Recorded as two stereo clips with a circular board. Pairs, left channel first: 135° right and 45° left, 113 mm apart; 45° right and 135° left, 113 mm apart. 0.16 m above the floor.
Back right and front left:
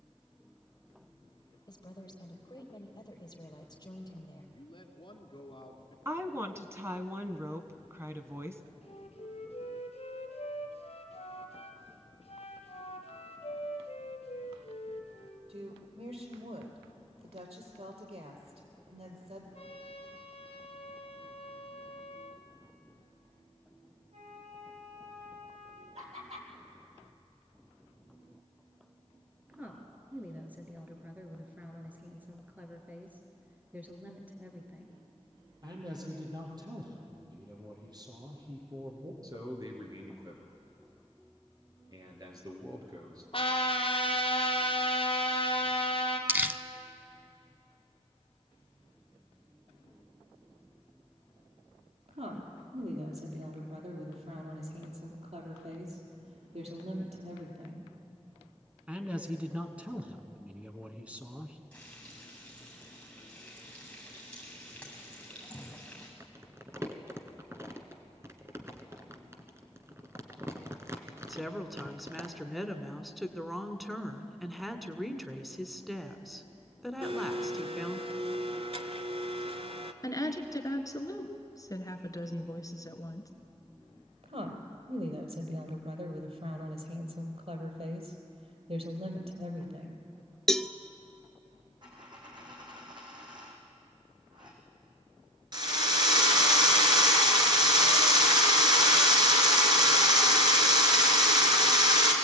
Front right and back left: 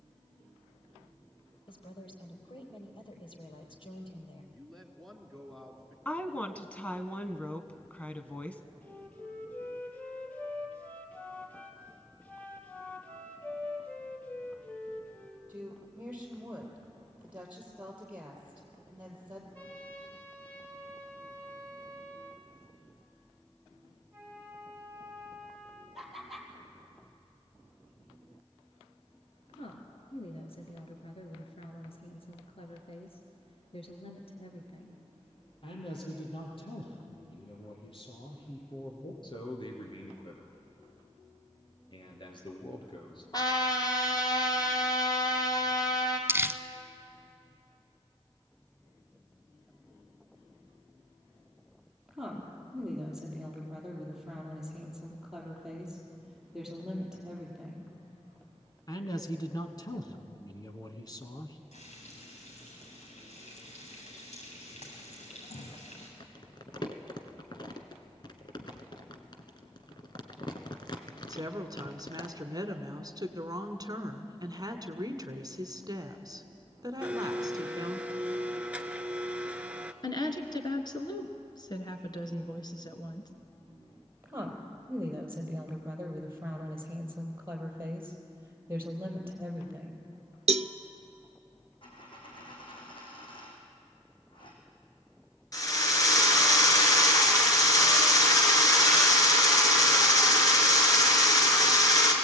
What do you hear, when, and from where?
1.7 s a woman speaking: 85° right, 4 m
4.5 s a man speaking: 130° right, 2.5 m
6.0 s a woman speaking: 15° left, 1.3 m
8.8 s a flute: 120° right, 3 m
15.5 s a woman speaking: 60° left, 5 m
19.5 s a trumpet: 115° right, 3 m
24.1 s a flute: 55° left, 9.5 m
25.9 s laughter: 45° left, 4 m
29.5 s a woman speaking: 30° right, 2.5 m
35.6 s a man speaking: 5° right, 4 m
39.2 s a man speaking: 5° right, 3 m
43.3 s a trumpet: 100° right, 3 m
46.3 s crumpling: 100° left, 0.6 m
52.1 s a woman speaking: 50° left, 5 m
58.9 s a man speaking: 25° right, 1.6 m
61.7 s frying: 55° right, 8.5 m
66.2 s crumpling: 15° right, 1.5 m
71.3 s a woman speaking: 135° left, 1.5 m
77.0 s a blender: 60° left, 0.9 m
80.0 s a woman speaking: 85° right, 2 m
84.2 s a woman speaking: 65° left, 4 m
90.5 s a cowbell: 140° left, 0.7 m
91.8 s a dropped coin: 5° right, 4 m
95.5 s a drill: 5° left, 3 m